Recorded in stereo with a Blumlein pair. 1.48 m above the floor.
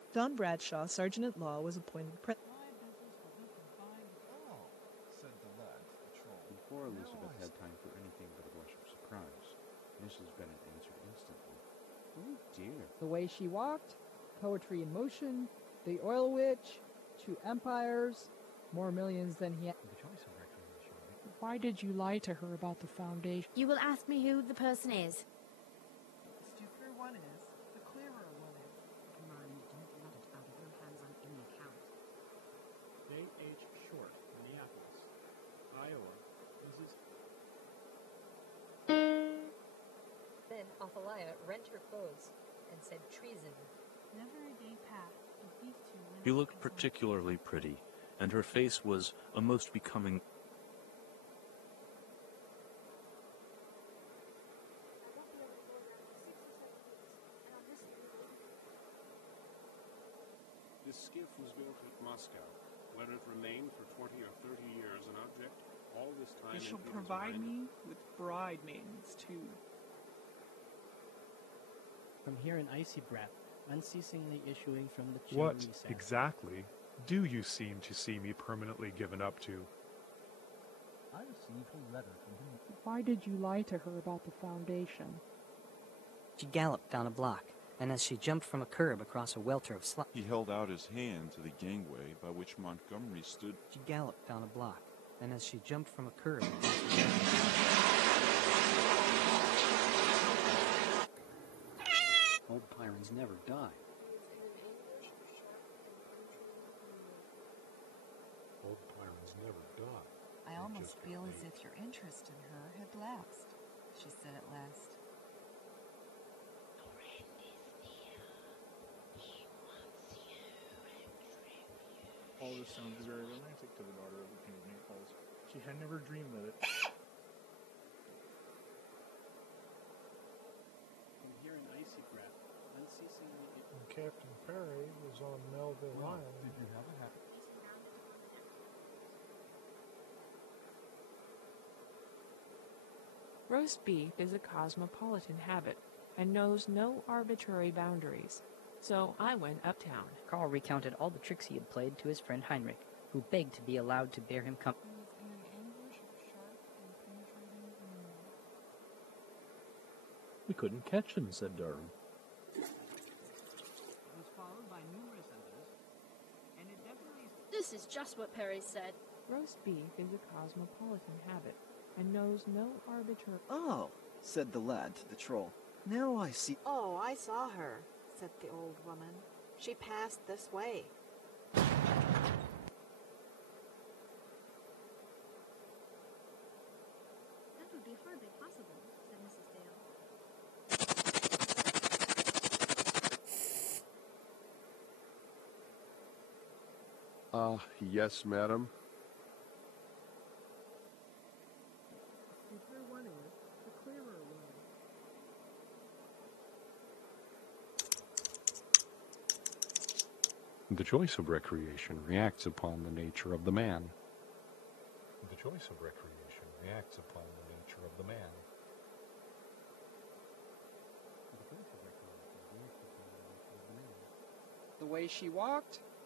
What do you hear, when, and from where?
0.1 s a woman speaking: 5° right
2.4 s a woman speaking: 50° left
4.3 s a man speaking: 40° right
6.5 s a man speaking: 30° left
13.0 s a woman speaking: 20° left
19.8 s a man speaking: 25° left
21.2 s a woman speaking: straight ahead
23.6 s a woman speaking: 55° left
26.4 s a woman speaking: 40° left
29.1 s a woman speaking: straight ahead
33.1 s a woman speaking: 65° right
38.9 s a piano: 40° left
40.5 s a woman speaking: 20° right
44.1 s a woman speaking: 25° right
46.2 s a man speaking: 45° left
55.0 s a woman speaking: 65° left
60.8 s a man speaking: 60° left
66.5 s a woman speaking: 5° right
72.3 s a man speaking: 55° left
75.3 s a man speaking: 15° left
81.1 s a man speaking: 30° left
82.7 s a woman speaking: 15° right
86.4 s a man speaking: 10° right
90.1 s a man speaking: 15° left
93.7 s a man speaking: 40° right
96.4 s a toilet flushing: 45° right
101.2 s a cat meowing: 30° right
102.5 s a man speaking: 55° left
104.0 s a woman speaking: 65° left
108.6 s a man speaking: 60° right
110.5 s a woman speaking: 10° right
116.8 s whispering: 25° left
122.4 s a man speaking: 10° right
126.6 s a drill: 15° right
131.2 s a man speaking: 65° left
133.7 s a man speaking: 40° right
135.9 s a man speaking: 65° left
137.3 s a woman speaking: 65° right
143.5 s a woman speaking: 60° left
150.3 s a man speaking: 45° left
154.8 s a woman speaking: 15° left
160.5 s a man speaking: 10° right
162.5 s a toilet flushing: 65° right
164.1 s a man speaking: 15° left
167.5 s a woman speaking: 5° right
169.3 s a woman speaking: 60° left
173.5 s a man speaking: 20° left
176.7 s a woman speaking: 20° right
181.5 s a sliding door: 60° right
187.6 s a woman speaking: 20° left
190.7 s typing on a keyboard: 40° left
193.3 s a hiss: 45° right
197.3 s a man speaking: 25° left
202.3 s a woman speaking: 25° right
207.8 s typing on a keyboard: 55° left
210.7 s a man speaking: 25° left
215.2 s a man speaking: 50° left
221.3 s a man speaking: 45° left
224.8 s a woman speaking: 45° right